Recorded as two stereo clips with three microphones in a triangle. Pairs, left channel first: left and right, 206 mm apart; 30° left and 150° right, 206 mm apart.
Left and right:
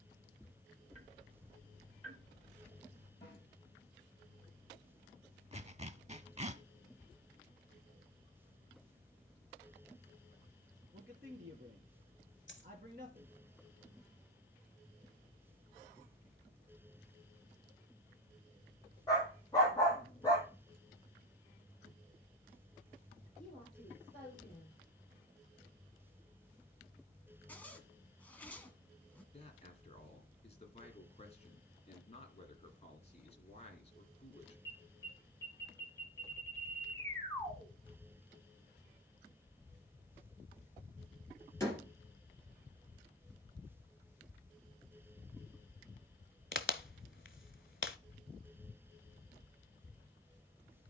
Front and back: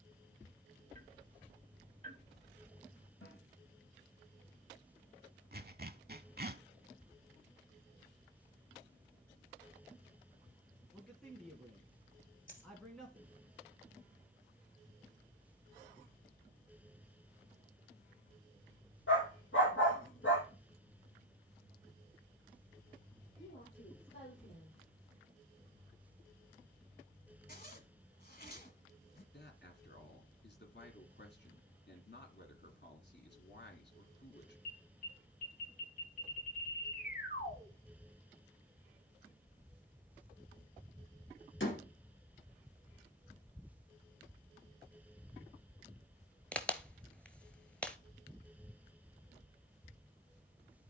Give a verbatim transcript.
What good thing do you bring? I bring nothing. That, after all, is the vital question, and not whether her policy is wise or foolish.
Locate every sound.
0.9 s ticking: 120° right, 1.4 m
3.2 s a snare drum: 30° left, 6.5 m
5.5 s a zipper: 140° right, 0.5 m
10.9 s a man speaking: 60° right, 2.0 m
12.5 s a dropped coin: 75° left, 1.5 m
19.1 s a dog barking: 20° left, 2 m
23.4 s a woman speaking: 45° left, 4.5 m
27.5 s a zipper: 10° left, 1.3 m
29.3 s a man speaking: 35° left, 2 m
34.6 s an alarm: 20° left, 1.7 m
41.6 s a door slam: 15° left, 3.5 m
46.5 s a crack: 115° left, 0.7 m